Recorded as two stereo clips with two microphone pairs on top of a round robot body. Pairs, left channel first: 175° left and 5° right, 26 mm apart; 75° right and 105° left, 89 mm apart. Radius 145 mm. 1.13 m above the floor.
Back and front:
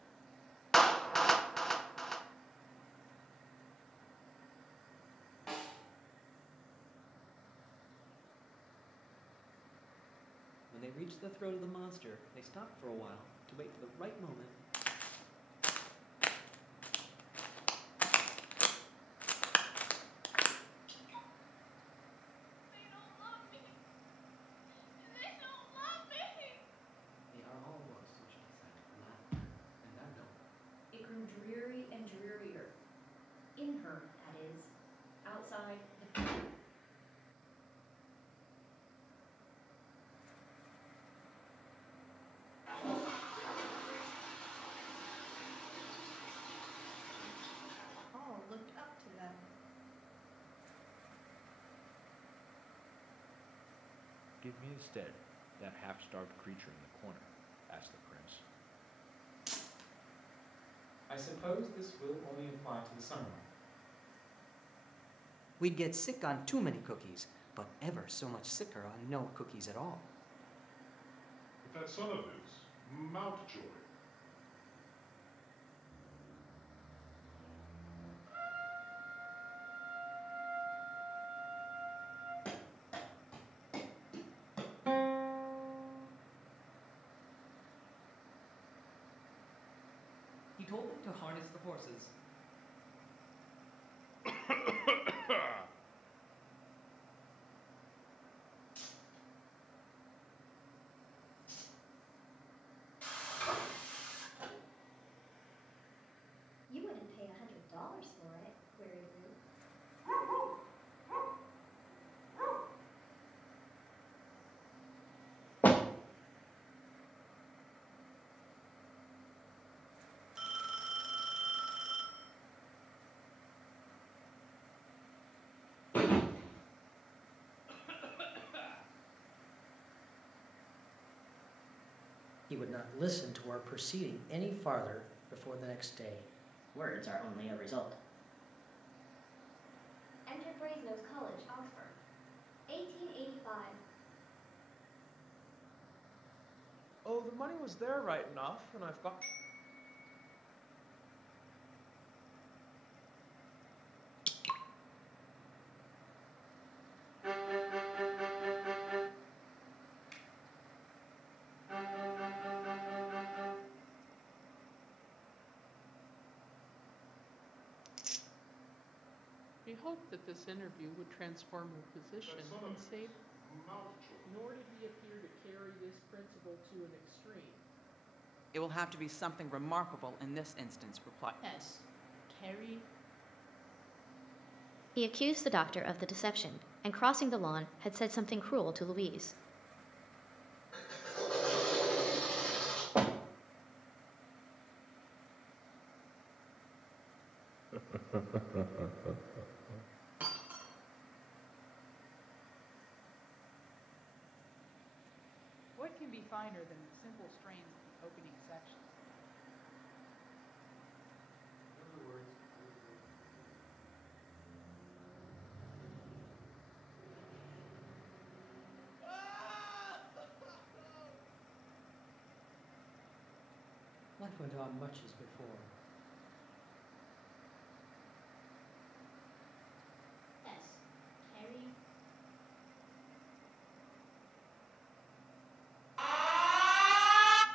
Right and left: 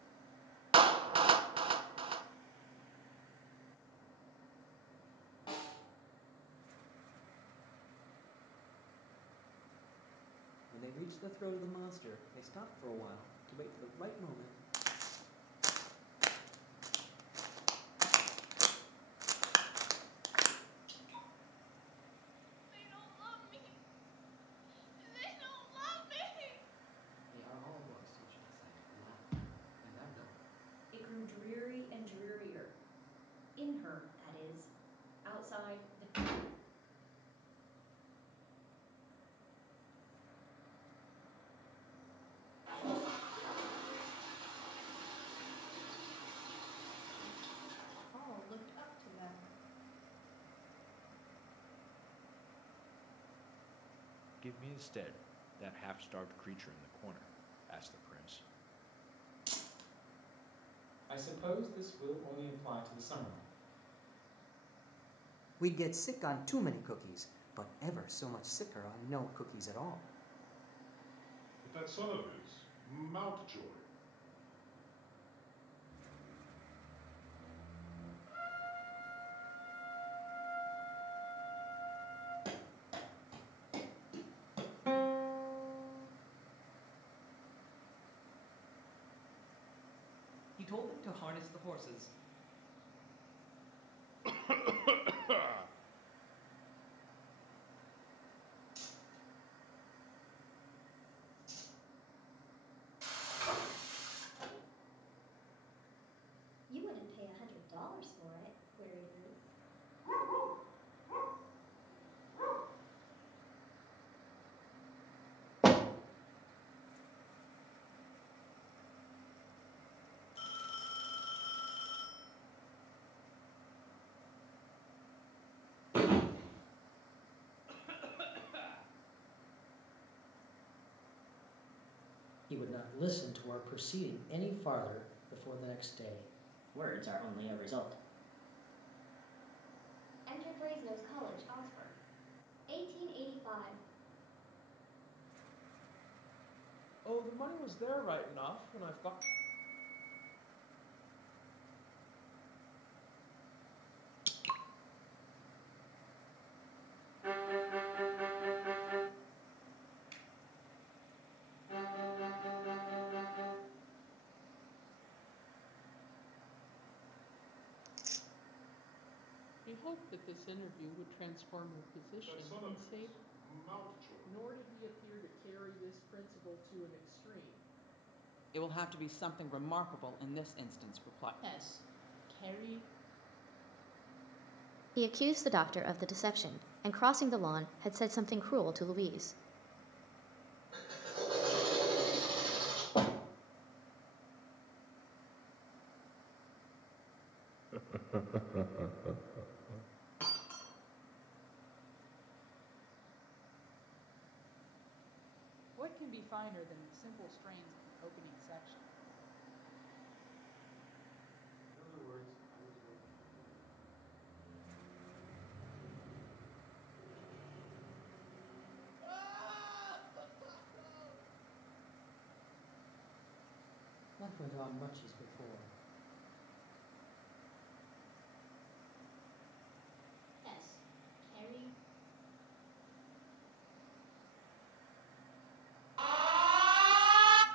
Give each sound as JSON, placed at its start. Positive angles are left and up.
{"t": 0.7, "sound": "a clap", "azimuth_deg": 100, "distance_m": 0.8}
{"t": 5.5, "sound": "a snare drum", "azimuth_deg": -110, "distance_m": 2.5}
{"t": 10.7, "sound": "a man speaking", "azimuth_deg": -130, "distance_m": 1.3}
{"t": 14.7, "sound": "a crack", "azimuth_deg": 155, "distance_m": 0.7}
{"t": 20.9, "sound": "dripping", "azimuth_deg": 160, "distance_m": 3.5}
{"t": 22.7, "sound": "crying", "azimuth_deg": -165, "distance_m": 1.1}
{"t": 27.3, "sound": "a man speaking", "azimuth_deg": 150, "distance_m": 3.0}
{"t": 29.3, "sound": "a thud", "azimuth_deg": 5, "distance_m": 1.2}
{"t": 30.9, "sound": "a woman speaking", "azimuth_deg": 165, "distance_m": 3.0}
{"t": 36.1, "sound": "a gunshot", "azimuth_deg": -175, "distance_m": 4.0}
{"t": 42.7, "sound": "a toilet flushing", "azimuth_deg": 135, "distance_m": 3.5}
{"t": 48.1, "sound": "a woman speaking", "azimuth_deg": -50, "distance_m": 1.9}
{"t": 54.4, "sound": "a man speaking", "azimuth_deg": 15, "distance_m": 0.7}
{"t": 59.5, "sound": "crumpling", "azimuth_deg": 75, "distance_m": 0.9}
{"t": 61.1, "sound": "a man speaking", "azimuth_deg": 120, "distance_m": 3.5}
{"t": 65.6, "sound": "a man speaking", "azimuth_deg": -125, "distance_m": 0.9}
{"t": 71.6, "sound": "a man speaking", "azimuth_deg": 130, "distance_m": 3.5}
{"t": 75.9, "sound": "a squeak", "azimuth_deg": 65, "distance_m": 1.8}
{"t": 78.3, "sound": "a trumpet", "azimuth_deg": -5, "distance_m": 2.5}
{"t": 82.5, "sound": "running footsteps", "azimuth_deg": 140, "distance_m": 3.0}
{"t": 84.9, "sound": "a guitar", "azimuth_deg": 35, "distance_m": 1.5}
{"t": 90.6, "sound": "a man speaking", "azimuth_deg": -155, "distance_m": 2.0}
{"t": 94.2, "sound": "a cough", "azimuth_deg": 120, "distance_m": 0.9}
{"t": 98.8, "sound": "crumpling", "azimuth_deg": 160, "distance_m": 4.0}
{"t": 103.0, "sound": "frying", "azimuth_deg": 160, "distance_m": 5.0}
{"t": 104.3, "sound": "a microwave", "azimuth_deg": 15, "distance_m": 1.2}
{"t": 106.7, "sound": "a woman speaking", "azimuth_deg": 135, "distance_m": 3.0}
{"t": 110.0, "sound": "a dog barking", "azimuth_deg": -105, "distance_m": 2.5}
{"t": 115.6, "sound": "a door slam", "azimuth_deg": -165, "distance_m": 0.7}
{"t": 120.3, "sound": "a phone ringing", "azimuth_deg": -75, "distance_m": 0.6}
{"t": 125.9, "sound": "a thud", "azimuth_deg": 175, "distance_m": 1.8}
{"t": 127.7, "sound": "a cough", "azimuth_deg": 165, "distance_m": 2.0}
{"t": 132.5, "sound": "a man speaking", "azimuth_deg": -90, "distance_m": 1.1}
{"t": 136.7, "sound": "a man speaking", "azimuth_deg": 120, "distance_m": 2.0}
{"t": 140.3, "sound": "a woman speaking", "azimuth_deg": 140, "distance_m": 3.5}
{"t": 147.1, "sound": "a woman speaking", "azimuth_deg": -85, "distance_m": 0.9}
{"t": 149.2, "sound": "a chime", "azimuth_deg": 165, "distance_m": 5.5}
{"t": 154.3, "sound": "dripping", "azimuth_deg": 155, "distance_m": 0.8}
{"t": 157.2, "sound": "a violin", "azimuth_deg": 55, "distance_m": 0.8}
{"t": 160.1, "sound": "a finger snap", "azimuth_deg": 105, "distance_m": 2.5}
{"t": 161.7, "sound": "a violin", "azimuth_deg": -75, "distance_m": 2.0}
{"t": 167.8, "sound": "tearing paper", "azimuth_deg": 60, "distance_m": 0.7}
{"t": 169.7, "sound": "a woman speaking", "azimuth_deg": -80, "distance_m": 0.6}
{"t": 172.2, "sound": "a man speaking", "azimuth_deg": 135, "distance_m": 4.5}
{"t": 174.2, "sound": "a woman speaking", "azimuth_deg": -15, "distance_m": 1.0}
{"t": 178.5, "sound": "a woman speaking", "azimuth_deg": -95, "distance_m": 0.5}
{"t": 181.4, "sound": "a woman speaking", "azimuth_deg": 75, "distance_m": 1.4}
{"t": 185.0, "sound": "a woman speaking", "azimuth_deg": 130, "distance_m": 0.6}
{"t": 190.7, "sound": "a drill", "azimuth_deg": 125, "distance_m": 4.5}
{"t": 192.9, "sound": "a door slam", "azimuth_deg": -45, "distance_m": 1.0}
{"t": 197.7, "sound": "laughter", "azimuth_deg": 30, "distance_m": 0.5}
{"t": 200.2, "sound": "breaking glass", "azimuth_deg": -10, "distance_m": 1.4}
{"t": 205.8, "sound": "a woman speaking", "azimuth_deg": 140, "distance_m": 0.8}
{"t": 211.7, "sound": "a man speaking", "azimuth_deg": 170, "distance_m": 3.5}
{"t": 213.0, "sound": "a squeak", "azimuth_deg": 125, "distance_m": 4.0}
{"t": 219.0, "sound": "crying", "azimuth_deg": 120, "distance_m": 1.5}
{"t": 224.2, "sound": "a man speaking", "azimuth_deg": -120, "distance_m": 1.7}
{"t": 230.4, "sound": "a woman speaking", "azimuth_deg": 135, "distance_m": 4.5}
{"t": 236.0, "sound": "an alarm", "azimuth_deg": 85, "distance_m": 0.6}